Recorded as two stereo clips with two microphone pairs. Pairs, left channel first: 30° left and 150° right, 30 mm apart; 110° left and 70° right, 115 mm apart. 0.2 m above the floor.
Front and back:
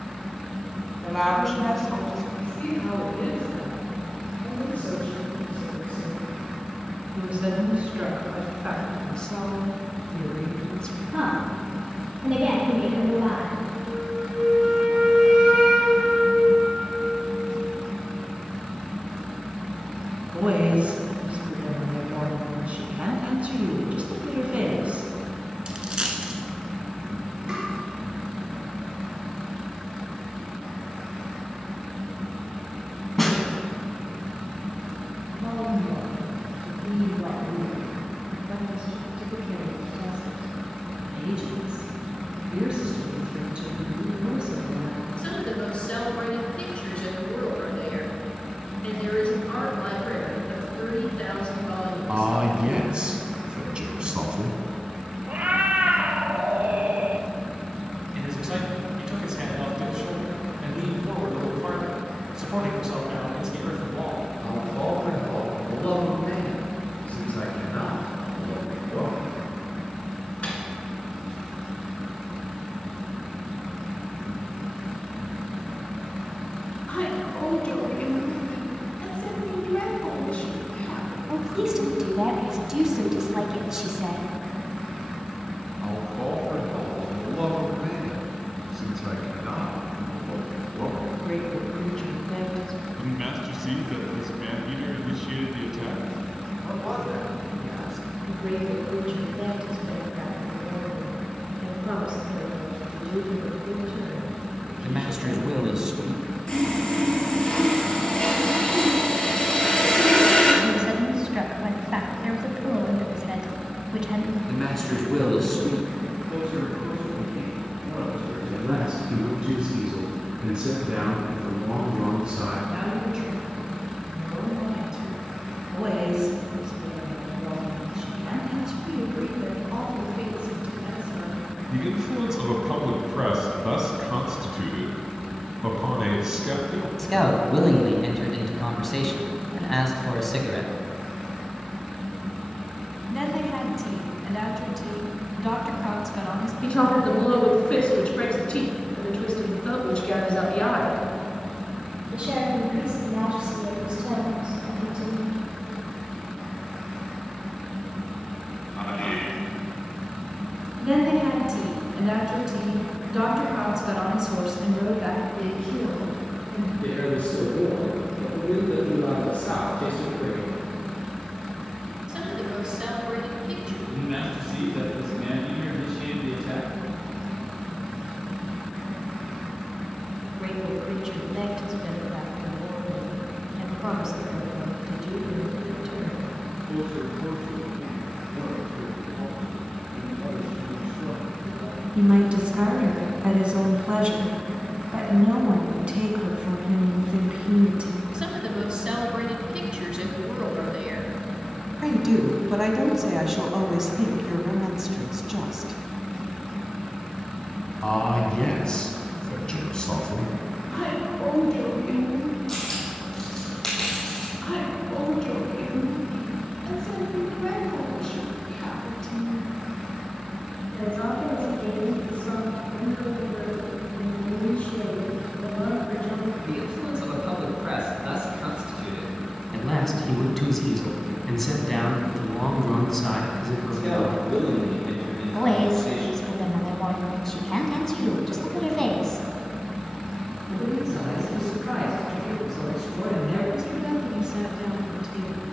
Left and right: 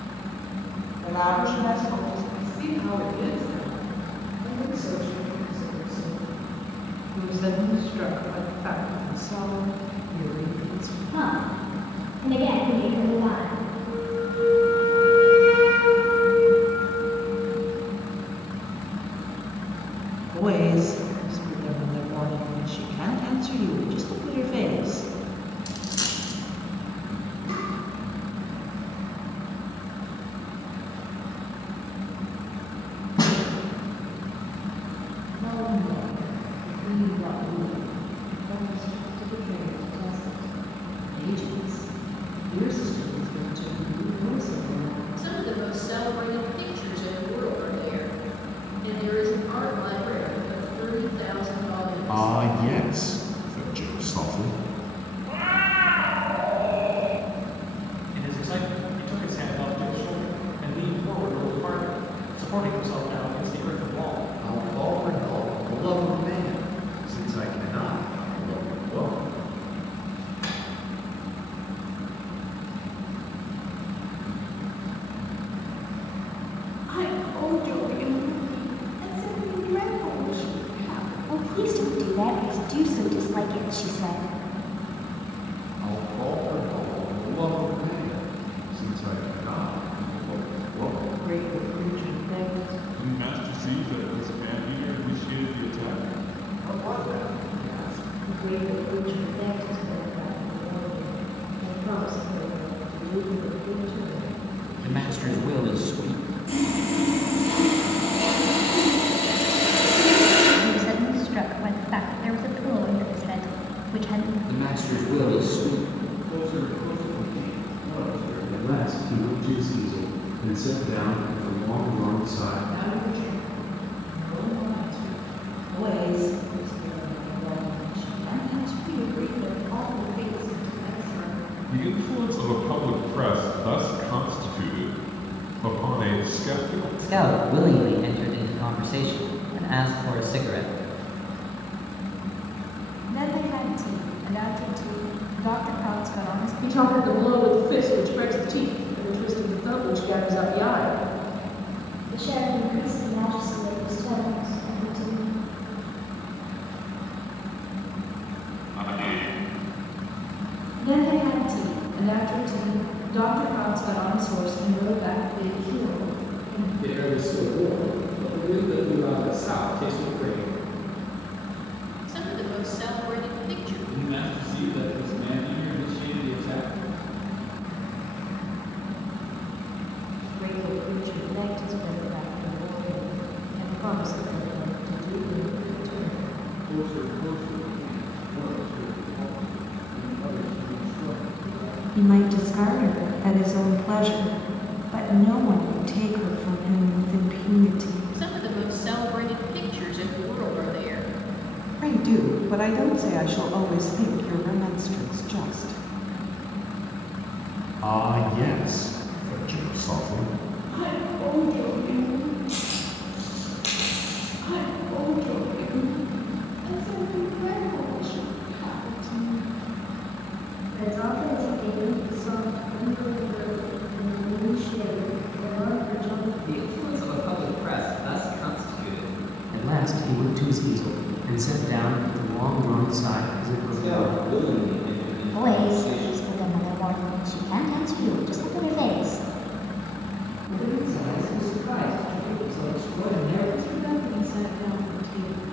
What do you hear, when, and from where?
1.0 s a woman speaking: 115° left, 2 m
2.3 s a woman speaking: 25° left, 2.5 m
4.4 s a woman speaking: 25° left, 2.5 m
7.1 s a woman speaking: 145° right, 2.0 m
9.0 s a woman speaking: 60° left, 1.5 m
11.1 s a woman speaking: 105° right, 3.5 m
13.9 s a flute: 100° right, 3.5 m
20.3 s a woman speaking: 155° right, 1.5 m
25.7 s a dropped coin: 155° left, 1.1 m
27.5 s tapping: 100° right, 3 m
33.2 s a snare drum: 110° left, 1.3 m
35.2 s a woman speaking: 110° right, 3 m
41.0 s a woman speaking: 160° left, 3.5 m
45.2 s a woman speaking: 65° left, 2.5 m
52.1 s a man speaking: 175° right, 1.2 m
55.3 s a cat meowing: 135° right, 0.7 m
58.1 s a man speaking: 165° left, 1.8 m
64.4 s a man speaking: 25° left, 3 m
70.4 s a microwave: 50° left, 2.0 m
76.9 s a woman speaking: 45° left, 1.8 m
81.3 s a woman speaking: 170° left, 1.3 m
85.8 s a man speaking: 75° right, 1.9 m
91.1 s a woman speaking: 15° right, 1.6 m
93.0 s a man speaking: 80° right, 1.1 m
96.6 s a man speaking: 60° right, 1.5 m
98.3 s a woman speaking: 105° right, 2.5 m
104.8 s a man speaking: 145° right, 1.0 m
106.5 s sawing: 90° left, 2 m
110.6 s a woman speaking: 150° right, 1.1 m
114.5 s a man speaking: 110° left, 2 m
116.3 s a man speaking: 165° left, 3.5 m
118.5 s a man speaking: 160° left, 1.6 m
122.7 s a woman speaking: 95° right, 2.5 m
125.7 s a woman speaking: 95° right, 2.5 m
128.8 s a woman speaking: 145° right, 2 m
131.7 s a man speaking: 130° right, 1.0 m
137.0 s a man speaking: 40° right, 1.2 m
143.1 s a woman speaking: 110° left, 1.3 m
146.6 s a woman speaking: 65° left, 1.8 m
152.1 s a woman speaking: 115° right, 3.5 m
158.8 s a man speaking: 35° left, 1.7 m
160.8 s a woman speaking: 145° left, 2.5 m
165.3 s a woman speaking: 85° left, 3.5 m
166.8 s a man speaking: 30° left, 2.5 m
172.1 s a woman speaking: 170° right, 1.8 m
173.9 s a man speaking: 80° right, 1.7 m
180.2 s a woman speaking: 100° right, 1.4 m
186.7 s a man speaking: 115° right, 2.5 m
191.9 s a woman speaking: 175° right, 1.6 m
198.1 s a woman speaking: 140° right, 1.2 m
201.8 s a woman speaking: 160° left, 1.1 m
207.8 s a man speaking: 50° left, 1.4 m
210.7 s a woman speaking: 100° left, 3.5 m
212.5 s a dropped coin: 100° left, 3.5 m
214.4 s a woman speaking: 95° left, 2 m
220.7 s a woman speaking: 30° left, 2.5 m
226.4 s a man speaking: 175° left, 2 m
229.5 s a man speaking: 50° right, 1.5 m
233.7 s a man speaking: 110° left, 4 m
235.3 s a woman speaking: 100° left, 1.2 m
240.5 s a man speaking: 110° left, 2.5 m
243.5 s a woman speaking: 125° right, 1.6 m